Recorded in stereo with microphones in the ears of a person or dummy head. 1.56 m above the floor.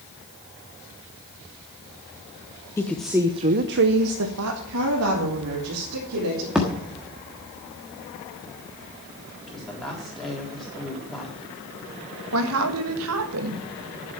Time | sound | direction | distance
2.8 | a woman speaking | 15° left (ahead or behind) | 1.1 m
6.5 | a thud | 5° right (ahead or behind) | 1.3 m
9.4 | a woman speaking | centre (ahead or behind) | 4 m
12.3 | a woman speaking | 80° right | 2.0 m